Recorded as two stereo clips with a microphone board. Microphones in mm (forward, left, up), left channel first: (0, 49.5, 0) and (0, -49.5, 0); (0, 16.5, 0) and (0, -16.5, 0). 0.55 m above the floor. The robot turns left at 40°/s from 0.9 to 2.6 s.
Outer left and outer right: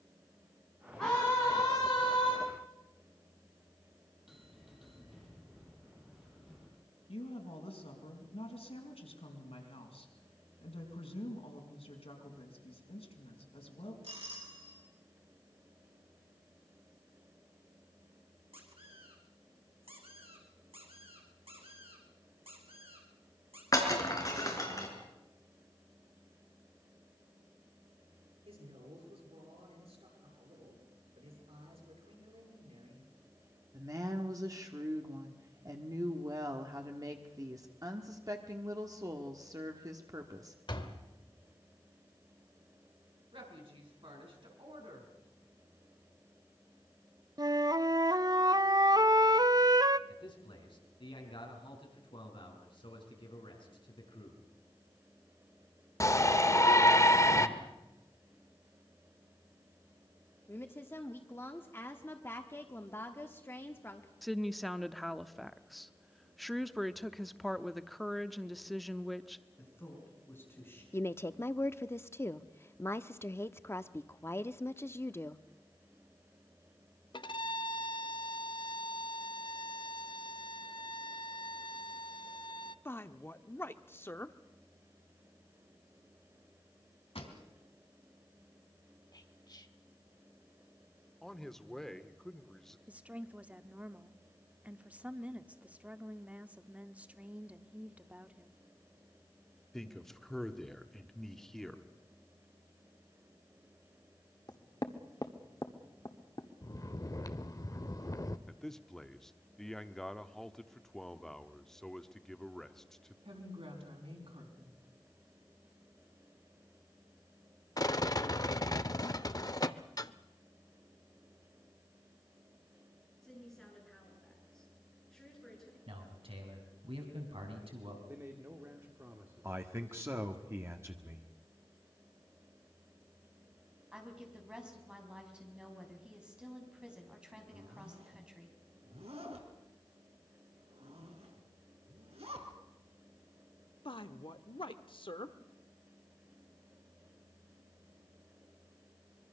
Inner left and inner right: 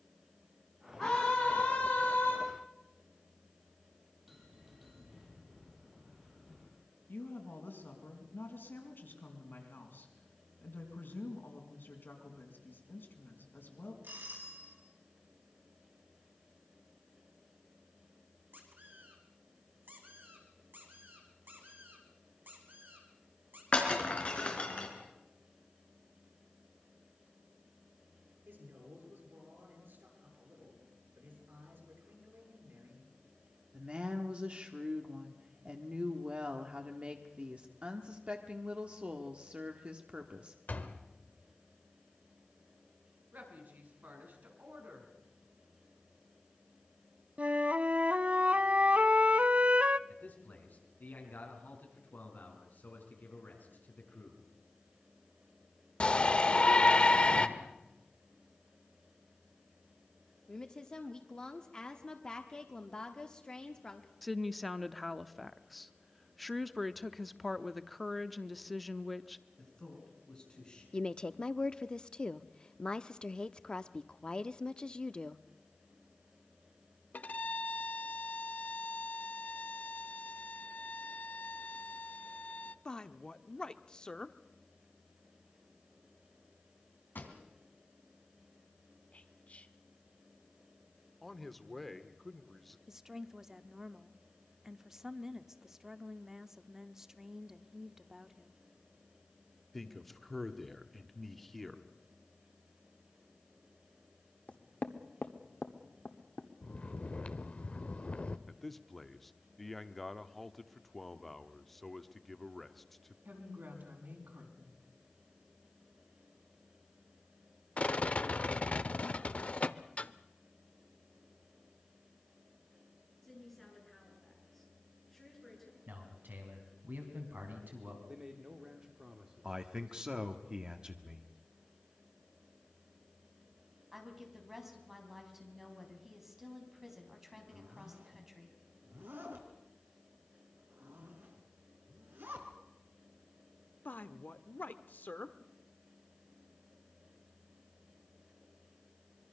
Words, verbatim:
You have all the supper, not a sandwich has come from my house, and I presume all of Mister Jokovinsky's instruments as well. His nose was broad and stuck up a little, but his eyes were twinkling and merry. The man was a shrewd one, and knew well how to make these unsuspecting little souls serve his purpose. Refugees furnished to order. At this place, the Angara halted for twelve hours so as to give a rest to the crew. Rheumatism, weak lungs, asthma, backache, lumbago, strains, bronchitis. Sidney sounded Halifax. Shrewsbury took his part with a courage and decision which the thought was to sh- You may take my word for this too. My sister hates Crosby quite as much as you do. By what right, sir? On his way, he couldn't resist. His strength was abnormal, and for some minutes the struggling mass of men strained and heaved about him. Think of her there and me here. At this place, the Angara halted for twelve hours so as to give a rest to... Heaven grant our main curtain. Sounded Halifax. Shrewsbury took... No, Taylor, we have been parting too well. They made no rash promises. I think so, he answered me. I would give the rest of my life to know whether he is still in prison or tramping across the country. By what right, sir?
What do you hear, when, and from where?
1.0 s a scream: 175° left, 4.5 m; by 2.3 s 120° left, 4.5 m
4.3 s a bell: 5° right (ahead or behind), 7 m
7.1 s a woman speaking: 80° left, 4.5 m
14.0 s a doorbell: 75° right (ahead or behind), 6.5 m
18.5 s a squeak: 75° right (ahead or behind), 3.5 m
23.7 s breaking glass: 35° left (ahead or behind), 4 m
28.4 s a man speaking: 80° right, 9.5 m
33.7 s a woman speaking: 35° right (ahead or behind), 1.5 m
40.7 s a door slam: 55° left (ahead or behind), 1.7 m
43.3 s a woman speaking: 65° right (ahead or behind), 5.5 m
47.4 s a flute: 40° right (ahead or behind), 0.5 m
50.1 s a man speaking: 60° left (ahead or behind), 5 m
56.0 s a shout: 35° left (ahead or behind), 1.6 m
60.5 s a woman speaking: 25° left (ahead or behind), 1.2 m
64.2 s a woman speaking: centre (ahead or behind), 0.8 m
69.6 s a man speaking: 25° left (ahead or behind), 7.5 m
70.9 s a woman speaking: 25° left (ahead or behind), 0.7 m
77.1 s a violin: 50° left (ahead or behind), 0.5 m
82.8 s a woman speaking: 25° left (ahead or behind), 0.9 m
87.2 s a pop: 70° left (ahead or behind), 2.5 m
89.1 s whispering: 45° left (ahead or behind), 1.4 m
91.2 s a man speaking: 5° left (ahead or behind), 1.3 m
92.9 s a woman speaking: 15° right (ahead or behind), 1.0 m
99.7 s a man speaking: 5° left (ahead or behind), 1.3 m
104.5 s knocking: 45° left (ahead or behind), 1.3 m
106.6 s snoring: 35° left (ahead or behind), 0.7 m
108.5 s a man speaking: 5° left (ahead or behind), 0.9 m
113.2 s a woman speaking: 75° right (ahead or behind), 5.5 m
117.8 s a rattle: 40° left (ahead or behind), 0.6 m
123.2 s a woman speaking: 5° left (ahead or behind), 8.5 m
125.9 s a man speaking: 70° right (ahead or behind), 4.5 m
128.1 s a man speaking: 25° right (ahead or behind), 1.7 m
129.4 s a man speaking: 25° right (ahead or behind), 1.3 m
133.9 s a woman speaking: 10° right (ahead or behind), 4 m
137.5 s a zipper: 85° right, 3 m
143.8 s a woman speaking: 60° left (ahead or behind), 1.1 m